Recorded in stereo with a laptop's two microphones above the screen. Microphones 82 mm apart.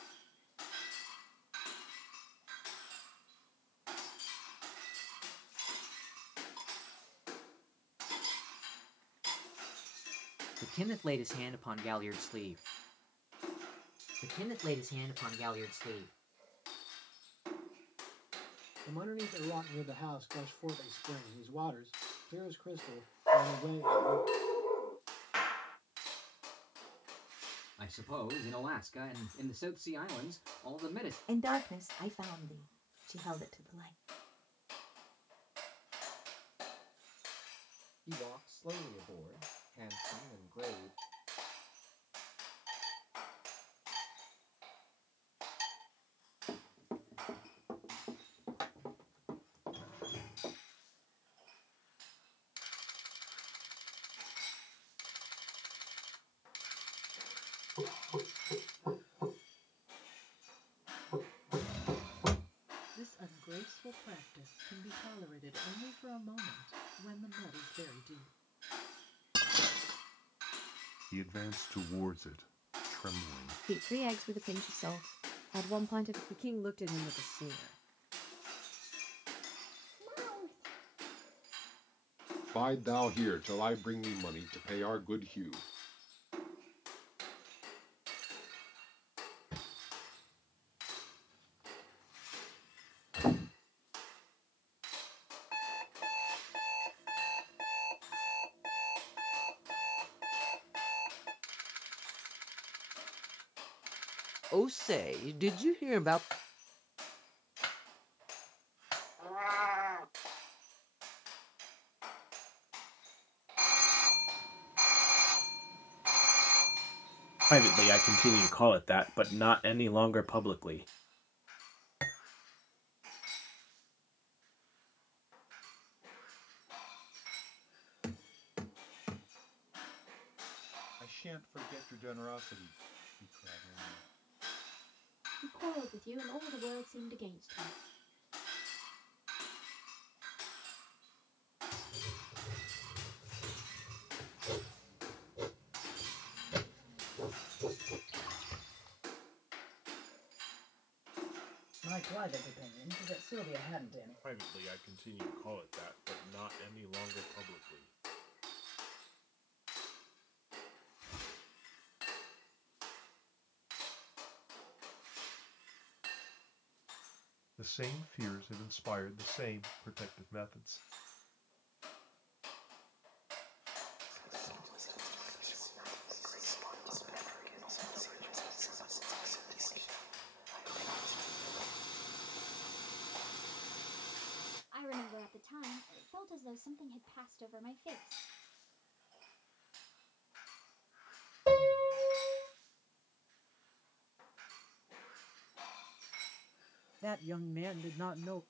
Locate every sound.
5.6 s cutlery clinking: 65° right (ahead or behind), 1.8 m
10.6 s a man speaking: 10° right (ahead or behind), 0.7 m
14.2 s a man speaking: 40° right (ahead or behind), 3 m
18.9 s a man speaking: 65° right (ahead or behind), 1.4 m
23.3 s a dog barking: 50° left (ahead or behind), 0.8 m
25.3 s a clap: 5° right (ahead or behind), 0.8 m
27.8 s a man speaking: 70° right (ahead or behind), 2 m
31.3 s a woman speaking: 45° right (ahead or behind), 1.3 m
38.1 s a man speaking: 75° right (ahead or behind), 1.6 m
39.9 s cutlery clinking: 30° right (ahead or behind), 1.6 m
46.5 s running footsteps: 15° right (ahead or behind), 0.9 m; by 50.6 s 50° right (ahead or behind), 3 m
49.7 s dripping: 25° left (ahead or behind), 1.0 m
52.6 s a camera shutter: 70° left (ahead or behind), 0.9 m
57.8 s knocking: 45° right (ahead or behind), 3.5 m
61.6 s a drawer: 5° left (ahead or behind), 0.7 m
63.0 s a woman speaking: 30° right (ahead or behind), 2.5 m
69.3 s dishes clattering: 70° right (ahead or behind), 0.7 m
71.1 s a man speaking: 30° left (ahead or behind), 0.5 m
73.7 s a woman speaking: 25° right (ahead or behind), 0.5 m
76.3 s a woman speaking: 10° right (ahead or behind), 0.5 m
80.0 s a child speaking: 50° right (ahead or behind), 0.6 m
82.5 s a man speaking: 15° left (ahead or behind), 0.8 m
89.5 s a whoosh: 60° right (ahead or behind), 3.5 m
95.5 s an alarm clock: 50° right (ahead or behind), 2 m
101.4 s a camera shutter: 20° right (ahead or behind), 0.6 m
104.5 s a woman speaking: 5° right (ahead or behind), 0.6 m
106.3 s a clap: 35° left (ahead or behind), 2 m
109.2 s a cat meowing: 20° right (ahead or behind), 0.7 m
113.6 s a doorbell: 20° right (ahead or behind), 0.8 m
117.5 s a man speaking: 25° left (ahead or behind), 0.6 m
122.0 s cutlery clinking: 20° left (ahead or behind), 0.7 m
128.0 s knocking: 15° right (ahead or behind), 0.8 m
131.0 s a man speaking: 25° right (ahead or behind), 1.3 m
135.4 s a woman speaking: 50° right (ahead or behind), 2 m
141.7 s writing: 50° right (ahead or behind), 3 m
148.1 s a splash: 35° left (ahead or behind), 2.0 m
151.8 s a man speaking: 50° right (ahead or behind), 3.5 m
154.2 s a man speaking: 30° right (ahead or behind), 1.4 m
161.0 s a whoosh: 65° right (ahead or behind), 1.8 m
167.6 s a man speaking: 25° left (ahead or behind), 1.0 m
174.1 s whispering: 30° right (ahead or behind), 0.5 m
180.7 s a hiss: 65° left (ahead or behind), 1.2 m
184.7 s a woman speaking: 70° right (ahead or behind), 1.1 m
191.5 s a piano: 35° right (ahead or behind), 4 m
197.0 s a woman speaking: 25° right (ahead or behind), 0.6 m